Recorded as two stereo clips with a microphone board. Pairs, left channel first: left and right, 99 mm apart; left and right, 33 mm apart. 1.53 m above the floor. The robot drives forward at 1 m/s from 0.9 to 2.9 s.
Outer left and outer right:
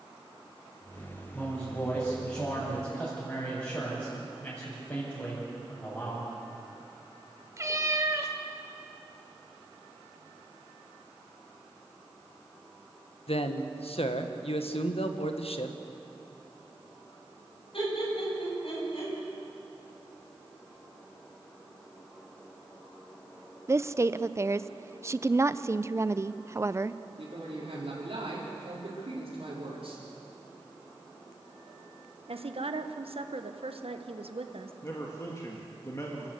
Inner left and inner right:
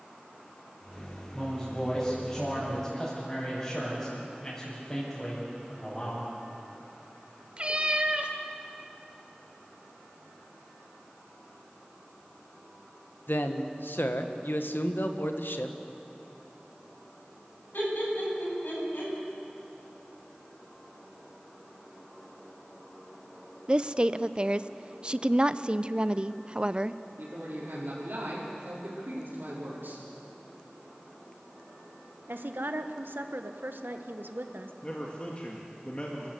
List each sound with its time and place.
1.3 s a man speaking: 20° left (ahead or behind), 7.5 m; by 6.3 s 25° left (ahead or behind), 6 m
7.6 s a cat meowing: 35° right (ahead or behind), 1.6 m
13.3 s a man speaking: 80° left, 1.6 m
17.7 s laughter: 65° left (ahead or behind), 9.5 m
23.7 s a woman speaking: 30° right (ahead or behind), 0.6 m
27.2 s a man speaking: 75° right (ahead or behind), 5 m
32.3 s a woman speaking: 80° right, 1.3 m
34.8 s a man speaking: 30° left (ahead or behind), 2.0 m